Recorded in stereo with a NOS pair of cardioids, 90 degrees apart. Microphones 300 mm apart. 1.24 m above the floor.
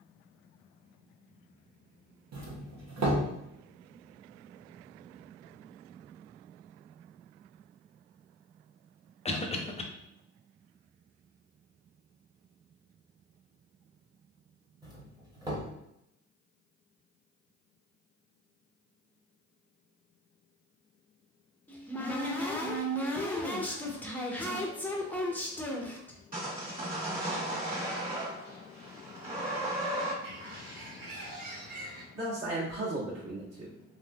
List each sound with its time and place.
2.3 s a doorbell: 65° right, 1.1 m
9.2 s a cough: 20° left, 0.7 m
14.8 s a doorbell: 15° right, 1.0 m
21.7 s a cupboard door: 5° left, 0.6 m
26.3 s sawing: 30° right, 1.8 m
30.2 s a bird: 35° right, 1.3 m
32.1 s a man speaking: 50° right, 1.3 m